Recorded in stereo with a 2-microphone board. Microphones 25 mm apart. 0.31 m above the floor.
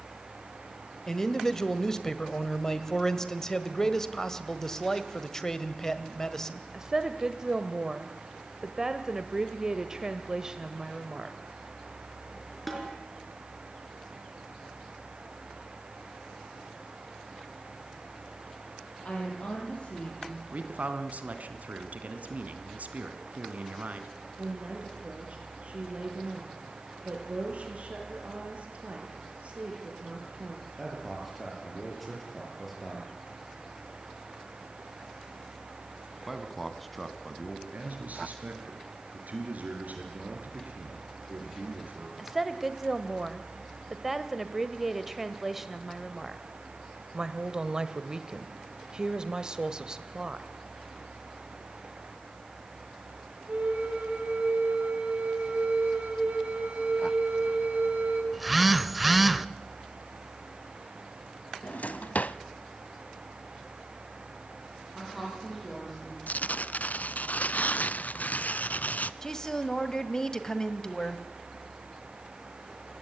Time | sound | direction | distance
1.1 | a man speaking | 20° left (ahead or behind) | 1.7 m
6.7 | a woman speaking | 20° right (ahead or behind) | 1.3 m
12.7 | a snare drum | centre (ahead or behind) | 5 m
19.1 | a woman speaking | 45° left (ahead or behind) | 8 m
20.5 | a man speaking | 70° right (ahead or behind) | 2.5 m
24.4 | a woman speaking | 50° right (ahead or behind) | 6.5 m
30.8 | a man speaking | centre (ahead or behind) | 7 m
36.3 | a man speaking | centre (ahead or behind) | 2.5 m
37.7 | a man speaking | 75° right (ahead or behind) | 5.5 m
42.2 | a woman speaking | 5° right (ahead or behind) | 1.1 m
47.1 | a woman speaking | 25° right (ahead or behind) | 1.4 m
53.5 | a flute | 70° right (ahead or behind) | 3 m
58.3 | a phone buzzing | centre (ahead or behind) | 0.7 m
61.6 | a drawer | 70° left (ahead or behind) | 0.6 m
65.0 | a woman speaking | 5° right (ahead or behind) | 10 m
66.3 | tearing paper | 85° left | 0.6 m
69.2 | a woman speaking | 20° left (ahead or behind) | 1.7 m